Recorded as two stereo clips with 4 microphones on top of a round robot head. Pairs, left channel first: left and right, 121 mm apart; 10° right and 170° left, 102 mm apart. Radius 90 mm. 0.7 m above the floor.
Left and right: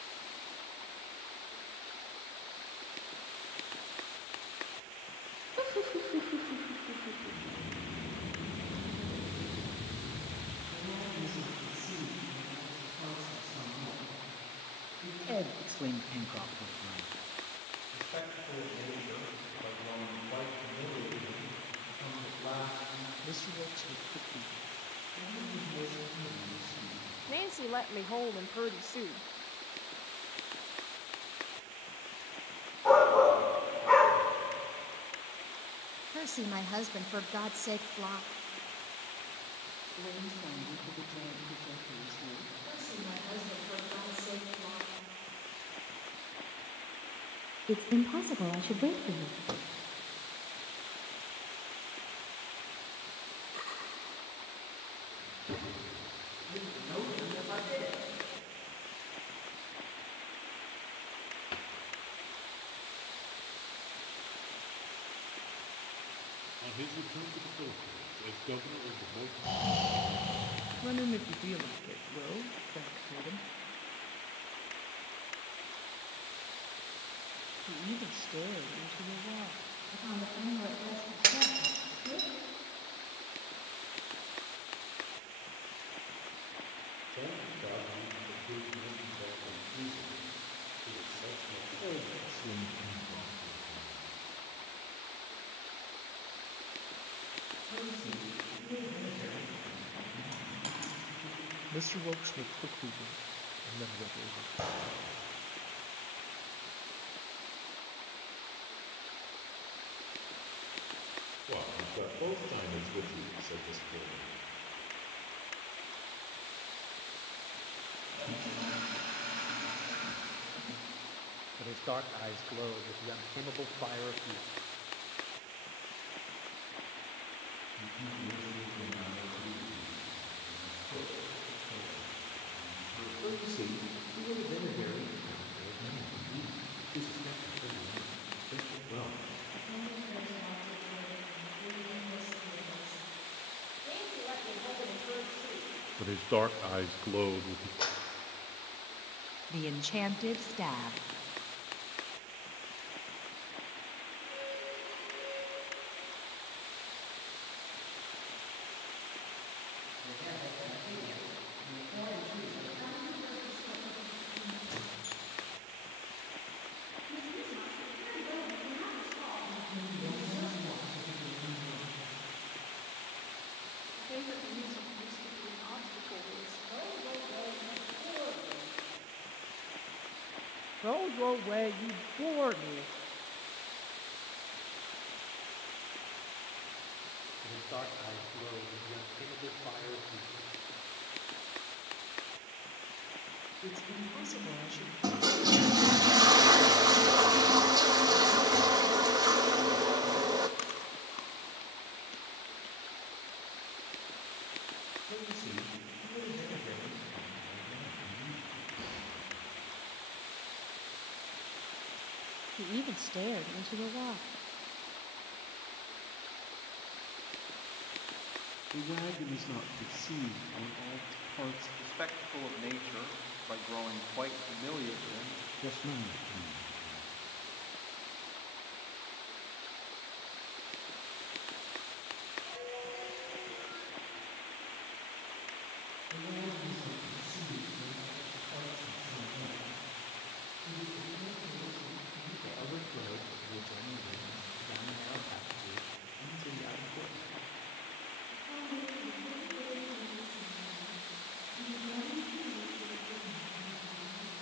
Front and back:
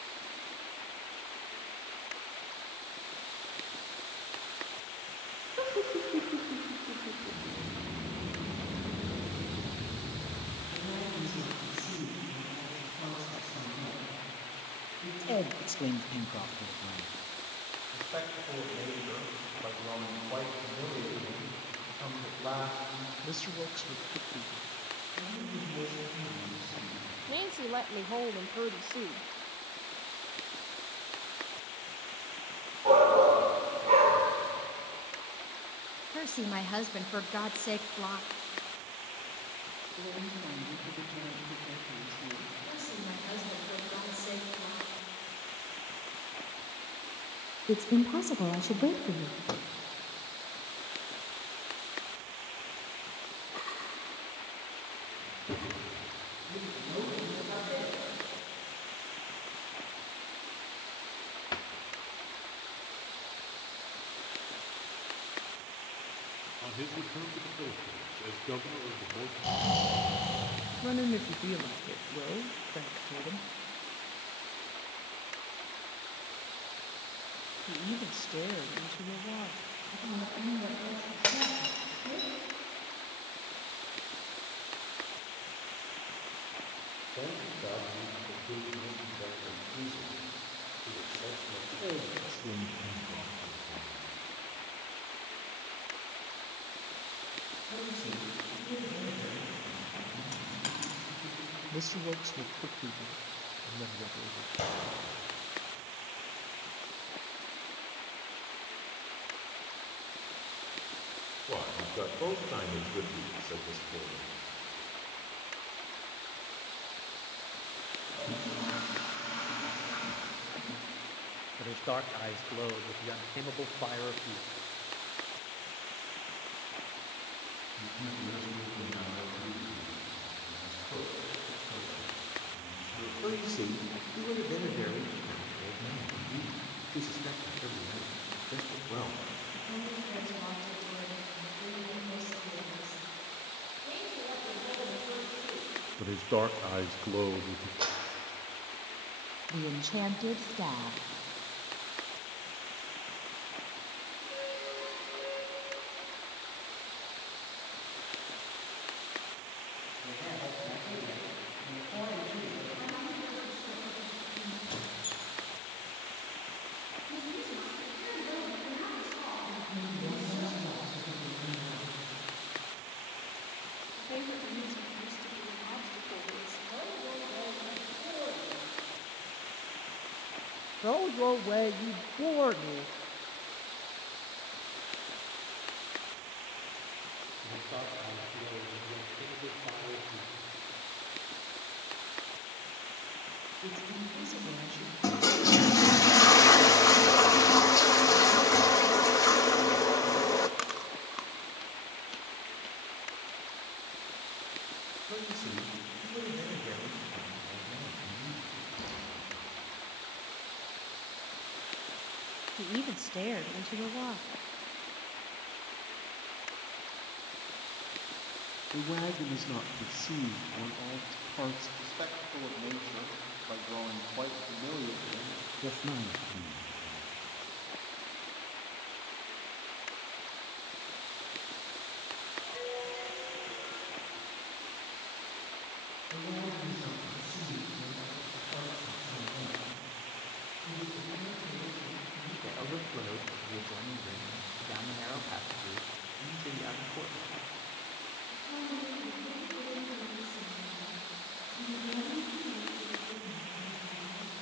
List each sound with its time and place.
5.6 s laughter: 135° right, 1.9 m
7.2 s a sliding door: 80° left, 5.5 m
10.7 s a man speaking: 40° right, 8 m
15.2 s a man speaking: 10° right, 0.8 m
17.9 s a man speaking: 100° left, 3.5 m
23.2 s a man speaking: 70° left, 1.2 m
25.1 s a man speaking: 125° left, 6 m
27.3 s a woman speaking: 150° left, 0.6 m
32.9 s a shout: 175° left, 2.5 m
36.1 s a woman speaking: 75° right, 0.7 m
40.0 s a woman speaking: 150° left, 1.8 m
42.6 s a woman speaking: 20° right, 3.5 m
47.7 s a woman speaking: 25° right, 0.7 m
49.5 s a microwave: 45° right, 0.6 m
53.5 s a drawer: 80° right, 9.5 m
56.5 s a woman speaking: 150° right, 6 m
61.5 s a cupboard door: 40° left, 1.2 m
66.6 s a man speaking: 100° right, 1.2 m
69.4 s snoring: 20° left, 7.5 m
70.8 s a woman speaking: 30° left, 0.9 m
77.7 s a woman speaking: 45° right, 0.7 m
79.9 s a woman speaking: 170° right, 6.5 m
81.2 s breaking glass: 90° right, 0.7 m
87.1 s a man speaking: 70° right, 2.5 m
91.7 s a man speaking: 120° left, 1.7 m
97.7 s a man speaking: 15° left, 5.5 m
100.3 s a dropped coin: 35° right, 1.3 m
101.7 s a man speaking: 150° right, 0.7 m
104.6 s a gunshot: 15° right, 3 m
111.5 s a man speaking: 90° right, 1.9 m
118.1 s a toilet flushing: 85° right, 2 m
121.6 s a man speaking: 50° right, 0.9 m
127.8 s a man speaking: 30° left, 5.5 m
133.2 s a man speaking: 40° left, 2.5 m
139.5 s a woman speaking: 45° left, 6.5 m
143.8 s a woman speaking: 170° left, 4.5 m
146.0 s a man speaking: 160° right, 0.6 m
147.8 s a clap: 135° left, 2.5 m
149.5 s a woman speaking: straight behind, 0.9 m
154.3 s a doorbell: 50° left, 6 m
160.0 s a man speaking: 85° right, 5 m
162.8 s a woman speaking: 65° right, 9.5 m
164.7 s a squeak: 30° left, 1.3 m
167.1 s a woman speaking: 20° right, 8.5 m
169.4 s a woman speaking: 50° right, 10 m
174.0 s a woman speaking: 5° left, 2.5 m
176.7 s a woman speaking: 130° right, 3.5 m
180.8 s a woman speaking: 15° right, 0.5 m
187.4 s a man speaking: 160° left, 2 m
193.6 s a woman speaking: straight behind, 3 m
195.0 s a toilet flushing: 50° right, 0.8 m
200.6 s chewing: 85° left, 1.2 m
205.1 s a man speaking: 115° left, 3.5 m
208.7 s tearing paper: 15° right, 7 m
212.6 s a woman speaking: 110° right, 0.5 m
218.7 s a man speaking: 35° left, 1.0 m
221.8 s a man speaking: 165° right, 1.6 m
225.6 s a man speaking: 110° left, 1.1 m
232.4 s a ringtone: 85° left, 10 m
236.1 s a man speaking: 50° right, 3.5 m
242.4 s a man speaking: 95° left, 1.9 m
248.3 s a woman speaking: 15° right, 4.5 m